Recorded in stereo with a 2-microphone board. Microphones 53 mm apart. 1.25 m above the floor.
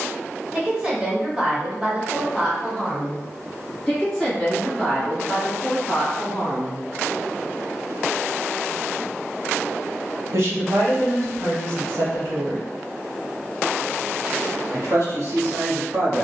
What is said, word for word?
Tickets had been provided by the Four Thoughtful Harmony. Tickets had been provided by the Four Thoughtful Harmony. Has she provided them to parties and accepted her word? I trust you see signs of progress.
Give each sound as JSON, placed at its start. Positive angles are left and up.
{"t": 0.5, "sound": "a woman speaking", "side_deg": -20, "distance_m": 1.4}
{"t": 3.9, "sound": "a woman speaking", "side_deg": 20, "distance_m": 1.2}
{"t": 10.3, "sound": "a woman speaking", "side_deg": -65, "distance_m": 1.2}
{"t": 14.7, "sound": "a man speaking", "side_deg": -60, "distance_m": 0.9}